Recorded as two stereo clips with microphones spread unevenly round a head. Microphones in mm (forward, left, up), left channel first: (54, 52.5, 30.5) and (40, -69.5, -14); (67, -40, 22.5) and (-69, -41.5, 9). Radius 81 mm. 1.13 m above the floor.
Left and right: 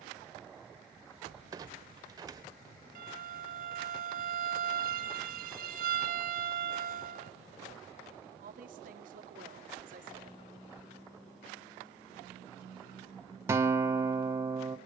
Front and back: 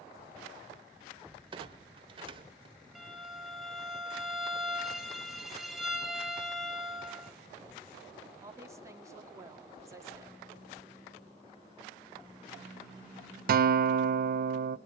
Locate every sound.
1.5 s a clunk: 175° right, 0.9 m
3.0 s a violin: 90° right, 2 m
8.4 s a woman speaking: 110° right, 2.5 m
13.5 s a guitar: 170° right, 0.6 m